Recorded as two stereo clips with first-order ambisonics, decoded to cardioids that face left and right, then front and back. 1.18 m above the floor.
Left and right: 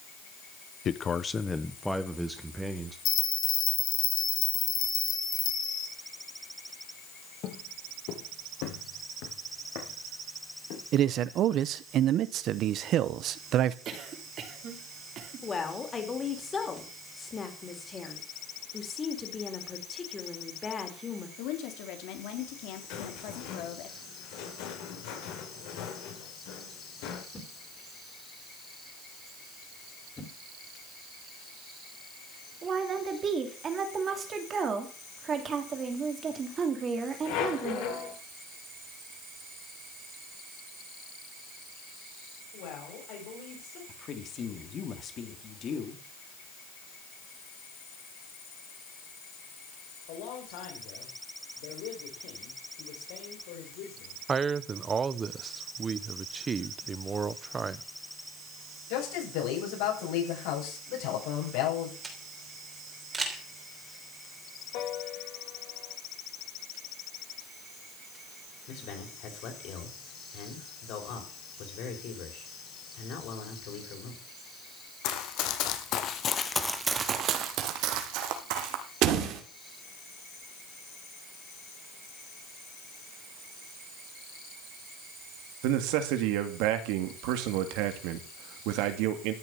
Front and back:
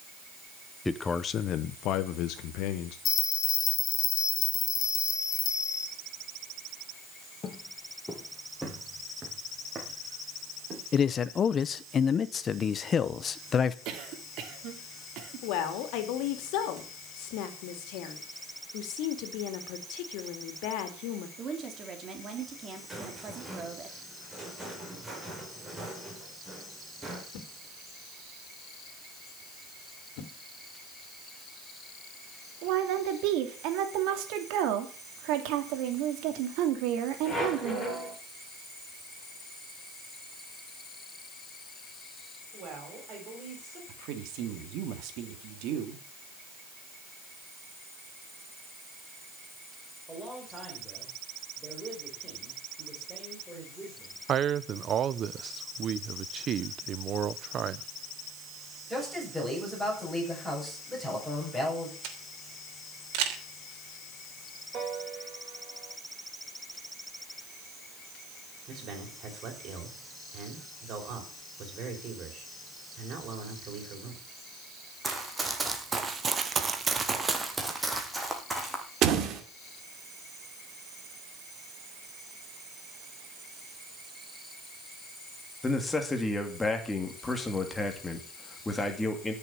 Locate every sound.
0.8 s a man speaking: 80° left, 0.7 m; by 3.0 s 10° right, 1.5 m
3.0 s a bell: 50° left, 3 m
7.4 s footsteps: 55° left, 2.5 m; by 10.8 s 120° left, 6 m
10.9 s a man speaking: 55° right, 0.7 m
13.8 s a cough: 145° right, 3 m
15.4 s a woman speaking: 20° left, 3 m
21.4 s a woman speaking: 115° left, 3 m
22.9 s a rattle: 100° left, 5.5 m
27.3 s a whoosh: 15° left, 2.5 m
32.6 s a woman speaking: 155° right, 2.5 m
37.2 s a squeak: 75° left, 7 m
42.5 s a woman speaking: 125° left, 5.5 m
43.9 s a woman speaking: 150° left, 2 m
50.1 s a man speaking: 95° left, 4.5 m
54.3 s a man speaking: 145° right, 0.6 m
58.9 s a man speaking: 90° left, 8 m
62.0 s a camera shutter: 165° right, 3 m
64.7 s a piano: 120° left, 5.5 m
68.7 s a man speaking: 130° left, 5.5 m
75.0 s running footsteps: 100° left, 2.5 m; by 78.8 s 95° right, 3.5 m
79.0 s a door slam: 130° right, 2 m
85.6 s a man speaking: 80° right, 2 m